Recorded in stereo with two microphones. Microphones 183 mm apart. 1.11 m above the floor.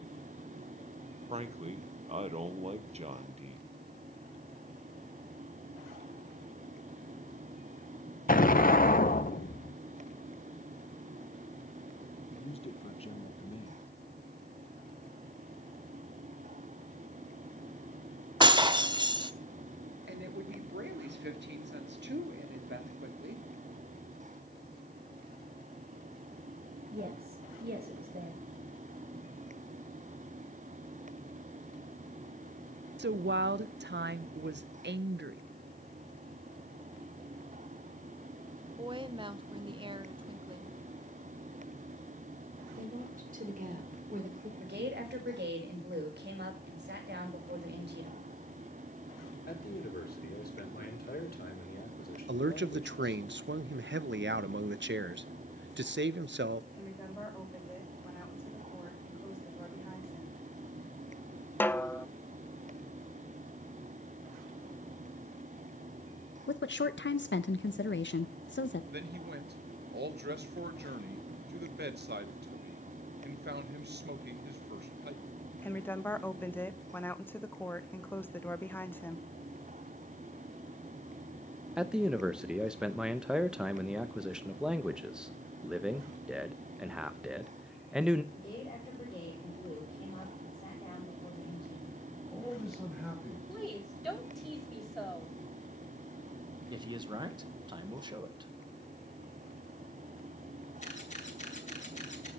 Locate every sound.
1.3 s a man speaking: 35° right (ahead or behind), 0.8 m
8.3 s an explosion: 50° left (ahead or behind), 0.9 m
12.3 s a man speaking: 35° left (ahead or behind), 1.0 m
18.4 s breaking glass: 25° right (ahead or behind), 0.7 m
20.1 s a woman speaking: 75° right (ahead or behind), 1.9 m
26.9 s a woman speaking: 55° right (ahead or behind), 1.9 m
33.0 s a woman speaking: 70° right (ahead or behind), 0.5 m
38.8 s a woman speaking: 25° right (ahead or behind), 0.7 m
42.8 s a woman speaking: 45° right (ahead or behind), 3.5 m
44.6 s a woman speaking: 65° right (ahead or behind), 4 m
49.5 s a man speaking: 55° left (ahead or behind), 3 m
52.3 s a man speaking: 80° right, 0.6 m
56.7 s a woman speaking: 5° right (ahead or behind), 5 m
61.6 s a snare drum: 10° left (ahead or behind), 0.5 m
66.5 s a woman speaking: 80° left, 0.6 m
68.9 s a man speaking: 65° right (ahead or behind), 1.1 m
75.6 s a woman speaking: 10° left (ahead or behind), 0.7 m
81.8 s a man speaking: 5° right (ahead or behind), 0.6 m
88.3 s a woman speaking: 25° left (ahead or behind), 6 m
92.1 s a man speaking: 5° right (ahead or behind), 7.5 m
93.5 s a woman speaking: centre (ahead or behind), 6 m
96.7 s a man speaking: 25° right (ahead or behind), 1.2 m
100.8 s a camera shutter: 40° left (ahead or behind), 2.5 m